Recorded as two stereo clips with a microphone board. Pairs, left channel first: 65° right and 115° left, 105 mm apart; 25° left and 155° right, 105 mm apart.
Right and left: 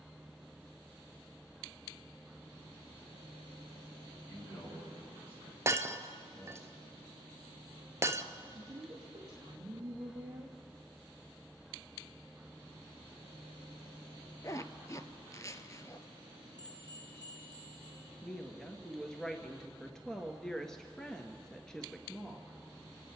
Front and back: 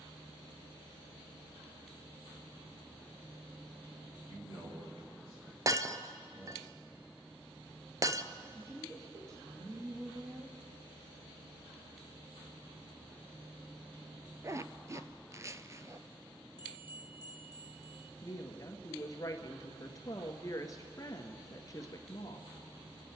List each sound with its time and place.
4.3 s a man speaking: 135° right, 6.5 m; by 6.7 s 120° right, 8.5 m
5.7 s breaking glass: 165° left, 0.6 m
8.5 s a woman speaking: 150° left, 2.5 m
14.4 s a zipper: 110° right, 0.6 m
16.6 s a bell: 25° right, 1.9 m
18.2 s a woman speaking: 15° left, 1.3 m